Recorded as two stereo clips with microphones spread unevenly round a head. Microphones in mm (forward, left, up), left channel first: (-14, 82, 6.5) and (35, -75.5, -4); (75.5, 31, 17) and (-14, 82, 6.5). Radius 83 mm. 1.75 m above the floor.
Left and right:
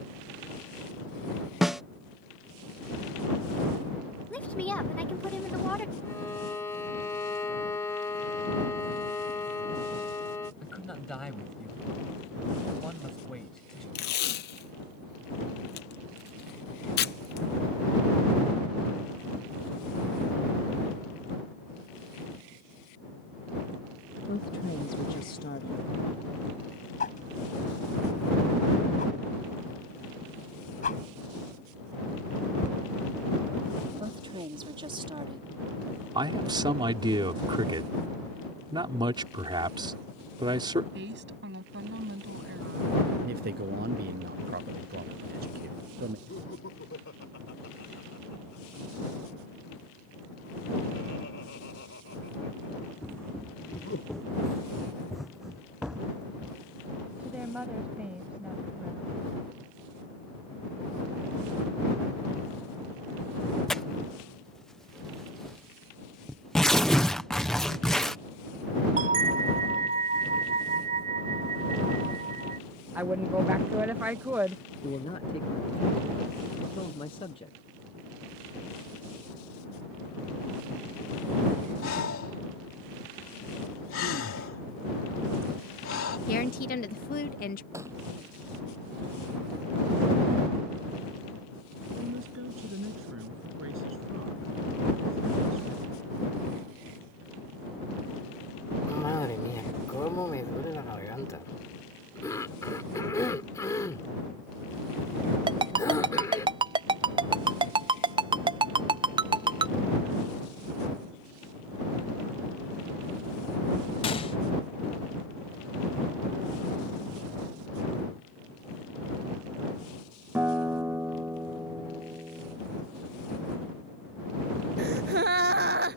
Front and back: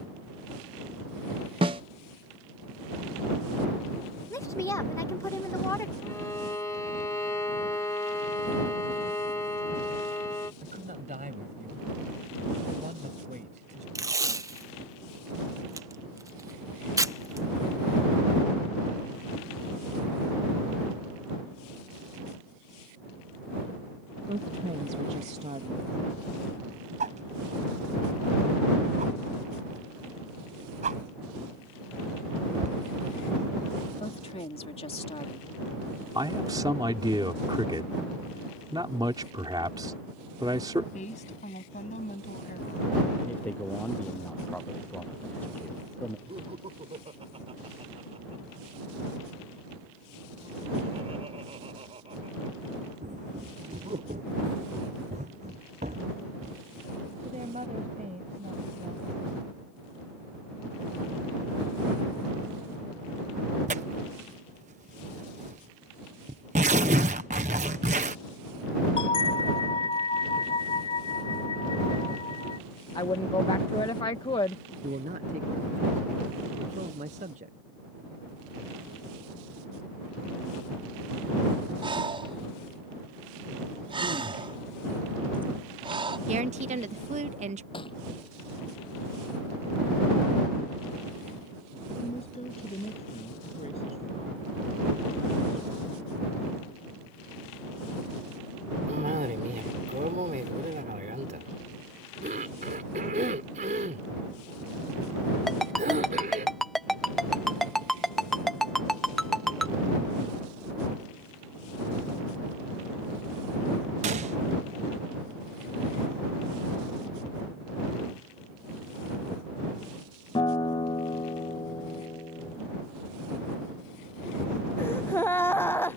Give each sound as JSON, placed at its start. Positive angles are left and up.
{"t": 1.6, "sound": "a snare drum", "azimuth_deg": -165}
{"t": 4.3, "sound": "a woman speaking", "azimuth_deg": 25}
{"t": 6.0, "sound": "a violin", "azimuth_deg": 30}
{"t": 10.6, "sound": "a man speaking", "azimuth_deg": -165}
{"t": 13.9, "sound": "tape being pulled", "azimuth_deg": 90}
{"t": 24.3, "sound": "a woman speaking", "azimuth_deg": 140}
{"t": 27.0, "sound": "a whoosh", "azimuth_deg": 155}
{"t": 34.0, "sound": "a woman speaking", "azimuth_deg": -10}
{"t": 36.1, "sound": "a man speaking", "azimuth_deg": -140}
{"t": 40.9, "sound": "a woman speaking", "azimuth_deg": -50}
{"t": 43.2, "sound": "a man speaking", "azimuth_deg": -110}
{"t": 46.3, "sound": "laughter", "azimuth_deg": 125}
{"t": 53.0, "sound": "footsteps", "azimuth_deg": -170}
{"t": 57.2, "sound": "a woman speaking", "azimuth_deg": -155}
{"t": 63.7, "sound": "tearing paper", "azimuth_deg": -165}
{"t": 69.0, "sound": "a bell", "azimuth_deg": -40}
{"t": 73.0, "sound": "a woman speaking", "azimuth_deg": 5}
{"t": 74.8, "sound": "a man speaking", "azimuth_deg": 170}
{"t": 81.8, "sound": "breathing", "azimuth_deg": 115}
{"t": 86.3, "sound": "a woman speaking", "azimuth_deg": 150}
{"t": 87.7, "sound": "a thud", "azimuth_deg": 0}
{"t": 92.0, "sound": "a woman speaking", "azimuth_deg": -85}
{"t": 98.9, "sound": "a cough", "azimuth_deg": 180}
{"t": 105.5, "sound": "a ringtone", "azimuth_deg": -100}
{"t": 114.0, "sound": "a gunshot", "azimuth_deg": 165}
{"t": 120.3, "sound": "a guitar", "azimuth_deg": 5}
{"t": 124.8, "sound": "a gasp", "azimuth_deg": -110}